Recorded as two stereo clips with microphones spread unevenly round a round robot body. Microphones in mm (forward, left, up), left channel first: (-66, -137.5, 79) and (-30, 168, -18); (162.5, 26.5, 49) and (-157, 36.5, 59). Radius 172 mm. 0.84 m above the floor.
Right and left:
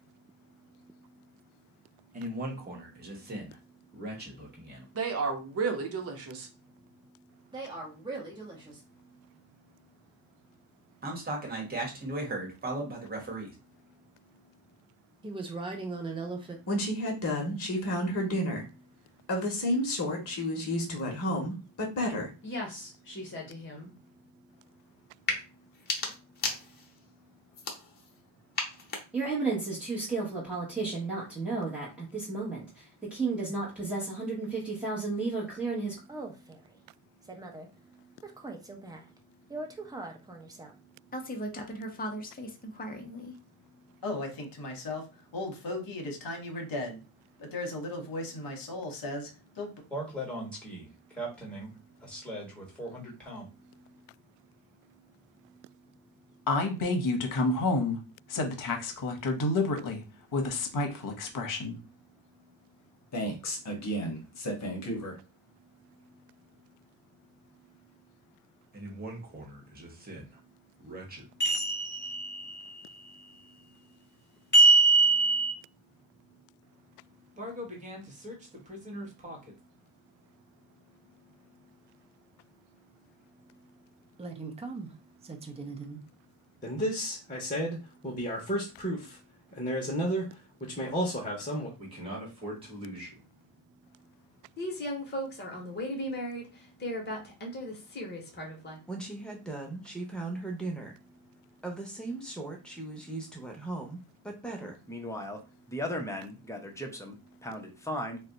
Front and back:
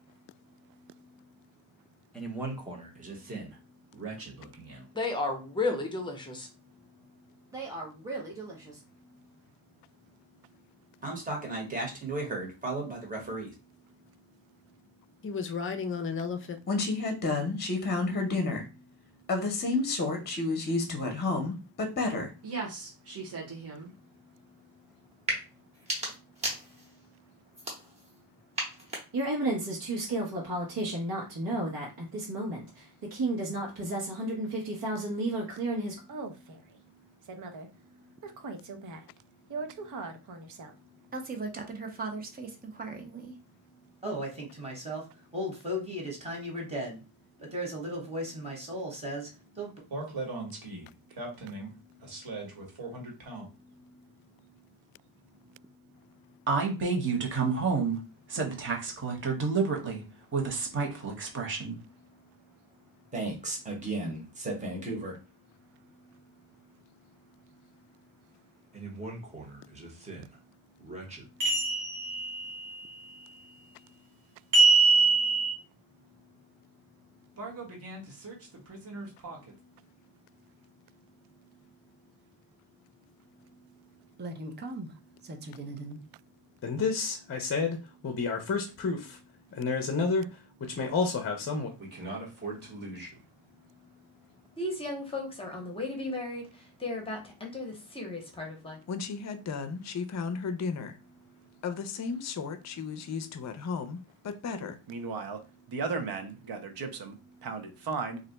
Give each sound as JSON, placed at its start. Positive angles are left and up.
{"t": 2.1, "sound": "a man speaking", "azimuth_deg": 80, "distance_m": 0.8}
{"t": 5.0, "sound": "a woman speaking", "azimuth_deg": 70, "distance_m": 0.8}
{"t": 7.5, "sound": "a woman speaking", "azimuth_deg": 105, "distance_m": 0.8}
{"t": 11.0, "sound": "a man speaking", "azimuth_deg": 115, "distance_m": 1.3}
{"t": 15.2, "sound": "a woman speaking", "azimuth_deg": 35, "distance_m": 0.6}
{"t": 16.7, "sound": "a woman speaking", "azimuth_deg": -45, "distance_m": 0.7}
{"t": 22.4, "sound": "a woman speaking", "azimuth_deg": -155, "distance_m": 1.0}
{"t": 25.3, "sound": "a crack", "azimuth_deg": -115, "distance_m": 0.5}
{"t": 29.1, "sound": "a woman speaking", "azimuth_deg": 160, "distance_m": 1.1}
{"t": 36.1, "sound": "a woman speaking", "azimuth_deg": 150, "distance_m": 0.7}
{"t": 41.1, "sound": "a woman speaking", "azimuth_deg": -165, "distance_m": 0.7}
{"t": 44.0, "sound": "a man speaking", "azimuth_deg": -115, "distance_m": 0.9}
{"t": 49.9, "sound": "a man speaking", "azimuth_deg": 170, "distance_m": 1.5}
{"t": 56.5, "sound": "a woman speaking", "azimuth_deg": -130, "distance_m": 0.8}
{"t": 63.1, "sound": "a man speaking", "azimuth_deg": -125, "distance_m": 1.1}
{"t": 68.7, "sound": "a man speaking", "azimuth_deg": 110, "distance_m": 1.1}
{"t": 71.4, "sound": "a chime", "azimuth_deg": -160, "distance_m": 1.6}
{"t": 77.4, "sound": "a man speaking", "azimuth_deg": 140, "distance_m": 1.3}
{"t": 84.2, "sound": "a woman speaking", "azimuth_deg": 125, "distance_m": 0.6}
{"t": 86.6, "sound": "a man speaking", "azimuth_deg": -20, "distance_m": 0.6}
{"t": 91.8, "sound": "a man speaking", "azimuth_deg": 130, "distance_m": 1.4}
{"t": 94.6, "sound": "a woman speaking", "azimuth_deg": -40, "distance_m": 0.9}
{"t": 98.9, "sound": "a woman speaking", "azimuth_deg": 5, "distance_m": 0.5}
{"t": 104.9, "sound": "a man speaking", "azimuth_deg": 175, "distance_m": 0.7}